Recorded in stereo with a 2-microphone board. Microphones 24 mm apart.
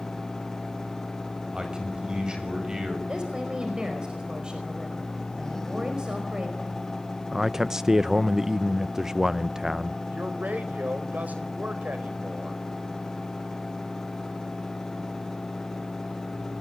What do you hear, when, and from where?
1.5 s a man speaking: 30° right (ahead or behind), 6.5 m
3.1 s a woman speaking: 30° right (ahead or behind), 5 m
7.3 s a man speaking: 20° right (ahead or behind), 0.5 m
10.1 s a man speaking: 80° right, 4 m